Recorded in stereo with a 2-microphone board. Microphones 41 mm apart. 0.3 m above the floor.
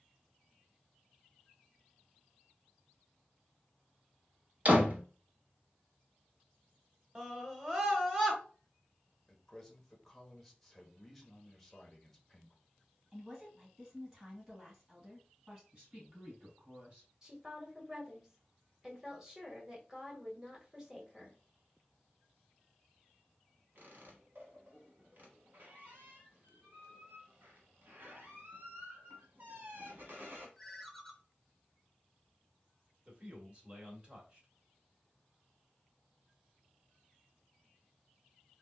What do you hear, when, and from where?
4.7 s a door slam: 40° right (ahead or behind), 1.1 m
7.2 s a scream: 20° right (ahead or behind), 1.3 m
9.3 s a man speaking: 5° left (ahead or behind), 0.9 m
13.1 s a woman speaking: 20° right (ahead or behind), 2.5 m
15.7 s a woman speaking: 35° right (ahead or behind), 2.5 m
17.2 s a woman speaking: 15° right (ahead or behind), 1.2 m
23.8 s a squeak: 55° right (ahead or behind), 1.3 m
30.6 s a ringtone: 5° left (ahead or behind), 0.9 m
33.0 s a man speaking: 30° right (ahead or behind), 1.4 m